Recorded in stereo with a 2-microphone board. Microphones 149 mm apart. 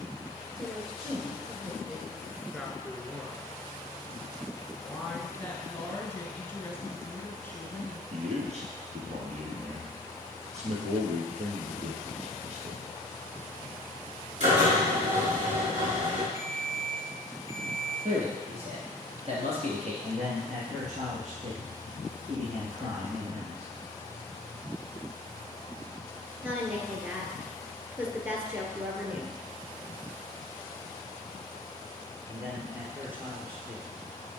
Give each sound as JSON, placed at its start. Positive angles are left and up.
{"t": 0.6, "sound": "a woman speaking", "side_deg": -5, "distance_m": 1.9}
{"t": 2.5, "sound": "a man speaking", "side_deg": 5, "distance_m": 1.2}
{"t": 5.4, "sound": "a woman speaking", "side_deg": 15, "distance_m": 1.5}
{"t": 8.1, "sound": "a man speaking", "side_deg": -50, "distance_m": 2.0}
{"t": 14.4, "sound": "a drill", "side_deg": -50, "distance_m": 4.0}
{"t": 16.3, "sound": "a ringtone", "side_deg": -20, "distance_m": 3.5}
{"t": 18.1, "sound": "a man speaking", "side_deg": -45, "distance_m": 2.5}
{"t": 20.0, "sound": "a man speaking", "side_deg": -50, "distance_m": 2.0}
{"t": 26.4, "sound": "a woman speaking", "side_deg": -10, "distance_m": 1.9}
{"t": 32.3, "sound": "a man speaking", "side_deg": -15, "distance_m": 2.0}